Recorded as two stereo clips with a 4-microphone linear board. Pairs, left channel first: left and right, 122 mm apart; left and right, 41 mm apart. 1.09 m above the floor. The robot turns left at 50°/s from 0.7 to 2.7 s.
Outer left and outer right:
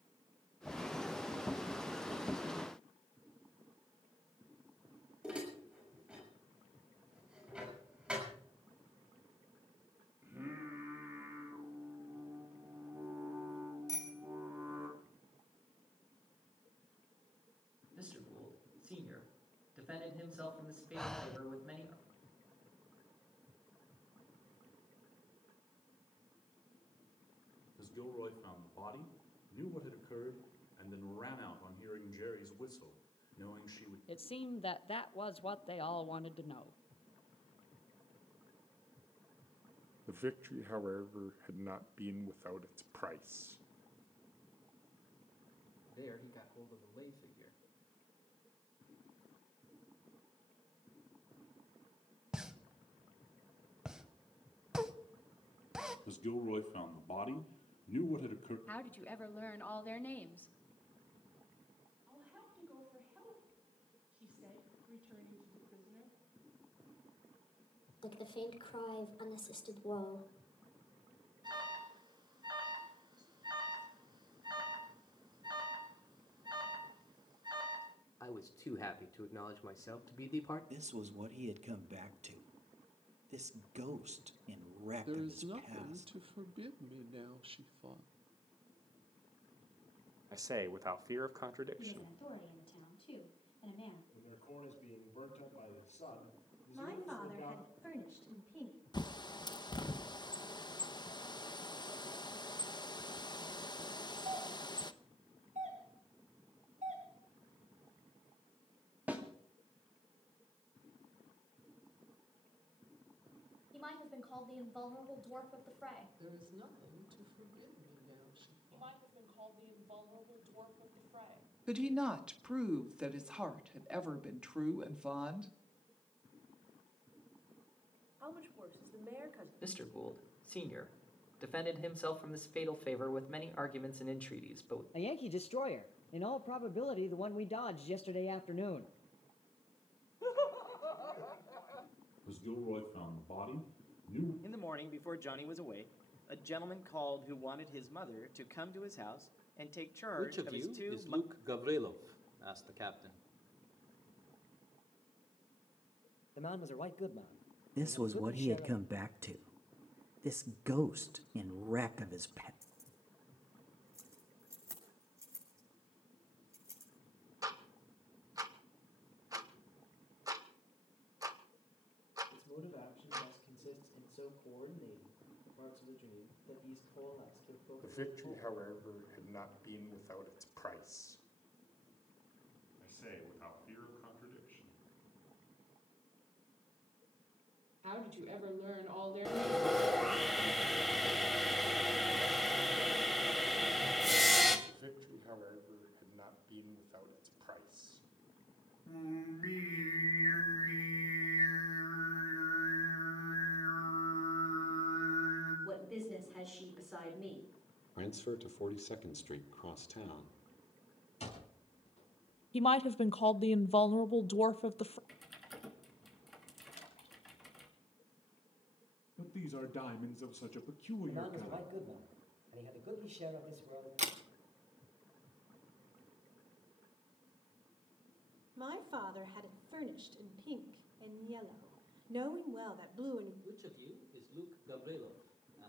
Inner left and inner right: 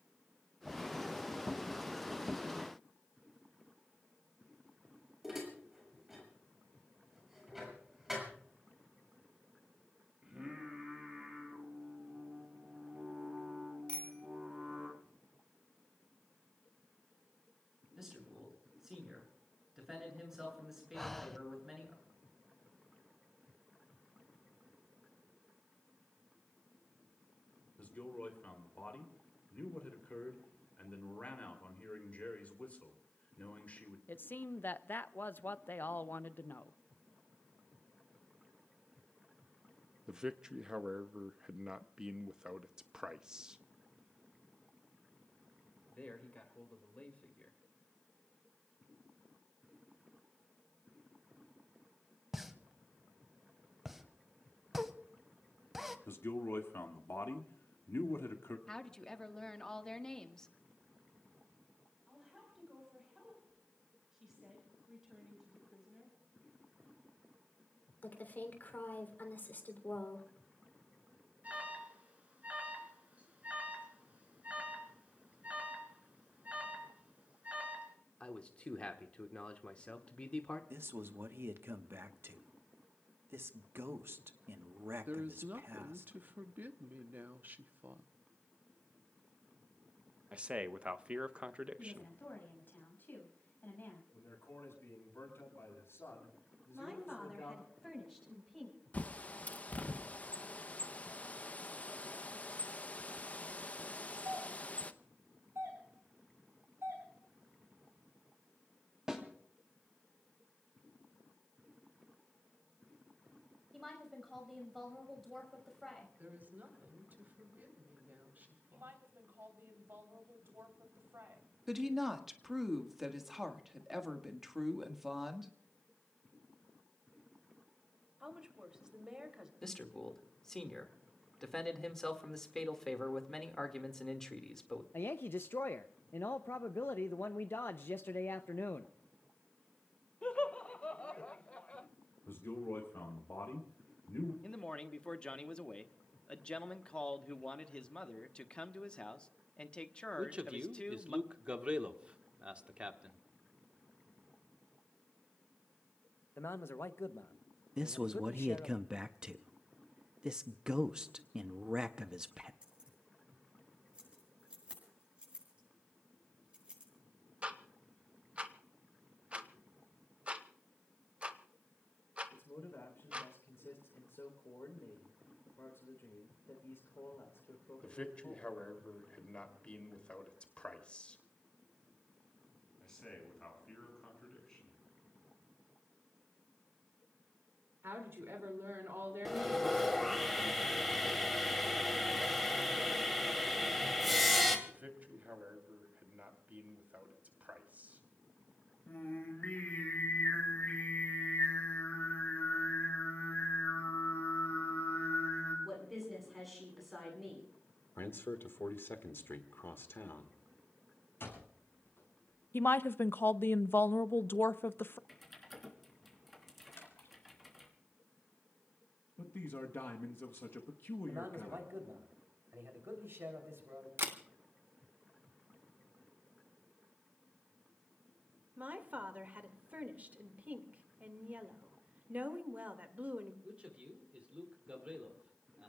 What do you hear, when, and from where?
5.2 s dishes clattering: 10° right (ahead or behind), 7 m
10.2 s singing: 20° right (ahead or behind), 4 m
13.9 s a bicycle bell: 30° left (ahead or behind), 4 m
18.0 s a man speaking: 10° right (ahead or behind), 8 m
20.9 s breathing: 5° left (ahead or behind), 0.6 m
27.8 s a man speaking: 35° left (ahead or behind), 3 m
34.1 s a man speaking: 50° left (ahead or behind), 0.6 m
40.1 s a man speaking: 20° right (ahead or behind), 0.5 m
45.9 s a man speaking: 35° left (ahead or behind), 3.5 m
52.3 s a pop: 5° right (ahead or behind), 1.2 m
56.1 s a man speaking: 75° left (ahead or behind), 2 m
58.7 s a woman speaking: 15° left (ahead or behind), 1.5 m
62.1 s a woman speaking: 10° right (ahead or behind), 4.5 m
68.0 s a woman speaking: 45° left (ahead or behind), 3 m
71.4 s an alarm: 35° right (ahead or behind), 4.5 m
78.2 s a man speaking: 30° left (ahead or behind), 1.1 m
80.7 s a man speaking: 70° right (ahead or behind), 1.1 m
85.1 s a woman speaking: 50° right (ahead or behind), 0.8 m
90.3 s a man speaking: 30° right (ahead or behind), 0.7 m
91.8 s a woman speaking: 50° left (ahead or behind), 6.5 m
94.1 s a man speaking: 70° left (ahead or behind), 8.5 m
96.7 s a woman speaking: 5° right (ahead or behind), 5 m
98.9 s a bird: 35° left (ahead or behind), 0.7 m
104.2 s a doorbell: 80° right, 8.5 m
109.1 s a snare drum: 15° right (ahead or behind), 3 m
113.7 s a woman speaking: centre (ahead or behind), 5.5 m
116.2 s a woman speaking: 45° right (ahead or behind), 4 m
118.7 s a woman speaking: 65° right (ahead or behind), 3.5 m
121.7 s a woman speaking: 10° right (ahead or behind), 1.6 m
128.2 s a woman speaking: 20° right (ahead or behind), 2.5 m
129.6 s a man speaking: 10° left (ahead or behind), 1.9 m
134.9 s a woman speaking: 60° left (ahead or behind), 0.5 m
140.2 s laughter: 25° left (ahead or behind), 0.5 m
142.3 s a man speaking: 80° left, 3.5 m
144.4 s a man speaking: 25° left (ahead or behind), 1.0 m
150.2 s a man speaking: 30° right (ahead or behind), 1.2 m
156.4 s a man speaking: 70° left (ahead or behind), 0.8 m
157.8 s a man speaking: 20° right (ahead or behind), 0.6 m
162.6 s keys jangling: 25° right (ahead or behind), 5.5 m
167.4 s ticking: 30° right (ahead or behind), 1.1 m
172.3 s a man speaking: 70° left (ahead or behind), 3.5 m
177.8 s a man speaking: 30° left (ahead or behind), 3 m
182.8 s a man speaking: 15° left (ahead or behind), 7.5 m
187.8 s a woman speaking: 75° right (ahead or behind), 2.5 m
189.2 s sawing: centre (ahead or behind), 2.5 m
194.7 s a man speaking: 40° right (ahead or behind), 3 m
198.9 s singing: 40° left (ahead or behind), 6 m
205.6 s a woman speaking: 5° right (ahead or behind), 9.5 m
208.0 s a man speaking: 65° left (ahead or behind), 1.5 m
211.2 s an alarm clock: 60° left (ahead or behind), 7.5 m
212.5 s a woman speaking: 55° left (ahead or behind), 0.6 m
215.1 s typing on a keyboard: centre (ahead or behind), 3.5 m
216.7 s a splash: 70° left (ahead or behind), 4 m
219.2 s a man speaking: 65° left (ahead or behind), 1.1 m
221.1 s a man speaking: 75° right (ahead or behind), 3.5 m
224.0 s a camera shutter: 70° right (ahead or behind), 1.5 m
228.6 s a woman speaking: 40° right (ahead or behind), 1.9 m
233.4 s a man speaking: 30° right (ahead or behind), 3 m